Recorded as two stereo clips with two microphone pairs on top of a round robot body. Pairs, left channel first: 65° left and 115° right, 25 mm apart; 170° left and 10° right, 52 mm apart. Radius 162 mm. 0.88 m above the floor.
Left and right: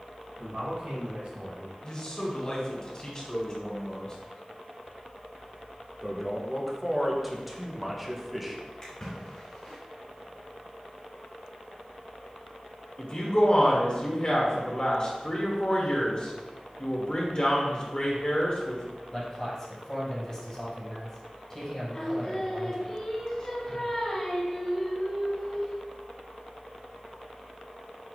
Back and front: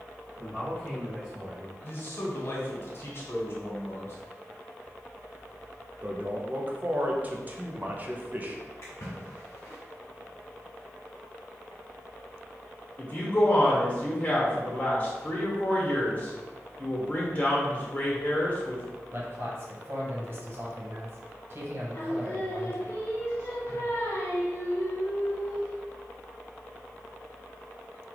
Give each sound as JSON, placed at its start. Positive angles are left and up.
{"t": 0.4, "sound": "a man speaking", "azimuth_deg": -90, "distance_m": 1.9}
{"t": 1.8, "sound": "a man speaking", "azimuth_deg": 120, "distance_m": 1.5}
{"t": 6.0, "sound": "a man speaking", "azimuth_deg": -25, "distance_m": 0.9}
{"t": 8.8, "sound": "a splash", "azimuth_deg": 130, "distance_m": 1.1}
{"t": 13.0, "sound": "a woman speaking", "azimuth_deg": 110, "distance_m": 1.4}
{"t": 19.1, "sound": "a man speaking", "azimuth_deg": 5, "distance_m": 1.5}
{"t": 21.9, "sound": "singing", "azimuth_deg": 130, "distance_m": 1.2}